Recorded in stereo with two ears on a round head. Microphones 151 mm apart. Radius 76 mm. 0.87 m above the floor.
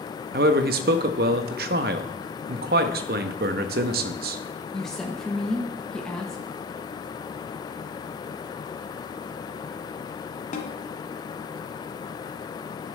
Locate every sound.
0.3 s a man speaking: 60° right (ahead or behind), 0.7 m
4.7 s a woman speaking: 5° left (ahead or behind), 0.8 m
10.5 s a snare drum: 50° left (ahead or behind), 1.3 m